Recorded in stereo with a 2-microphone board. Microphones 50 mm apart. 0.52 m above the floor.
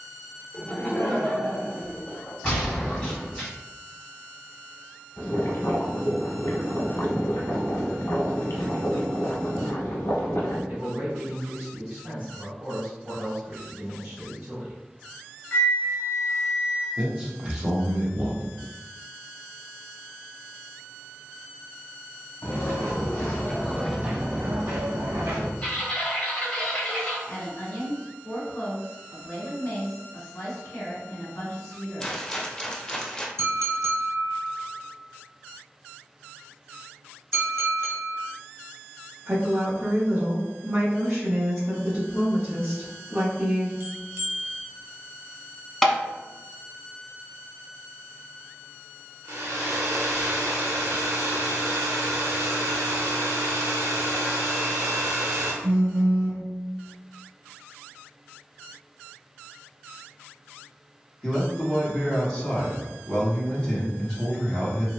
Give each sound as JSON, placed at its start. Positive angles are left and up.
{"t": 0.5, "sound": "laughter", "side_deg": 35, "distance_m": 1.2}
{"t": 2.4, "sound": "a gunshot", "side_deg": 20, "distance_m": 1.6}
{"t": 5.2, "sound": "boiling", "side_deg": 80, "distance_m": 1.0}
{"t": 10.7, "sound": "a man speaking", "side_deg": -35, "distance_m": 1.6}
{"t": 15.5, "sound": "a flute", "side_deg": 55, "distance_m": 0.9}
{"t": 17.0, "sound": "a man speaking", "side_deg": -15, "distance_m": 0.7}
{"t": 22.4, "sound": "footsteps", "side_deg": 50, "distance_m": 1.2}
{"t": 25.6, "sound": "typing on a keyboard", "side_deg": 30, "distance_m": 1.1}
{"t": 27.3, "sound": "a woman speaking", "side_deg": 50, "distance_m": 1.8}
{"t": 32.0, "sound": "a rattle", "side_deg": 10, "distance_m": 0.5}
{"t": 33.4, "sound": "a clink", "side_deg": -70, "distance_m": 1.3}
{"t": 39.3, "sound": "a woman speaking", "side_deg": -35, "distance_m": 0.9}
{"t": 43.8, "sound": "a bell", "side_deg": -60, "distance_m": 0.6}
{"t": 45.8, "sound": "tapping", "side_deg": 5, "distance_m": 0.7}
{"t": 49.3, "sound": "a hair dryer", "side_deg": -70, "distance_m": 0.7}
{"t": 55.6, "sound": "a phone buzzing", "side_deg": -20, "distance_m": 1.1}
{"t": 61.2, "sound": "a man speaking", "side_deg": 20, "distance_m": 1.1}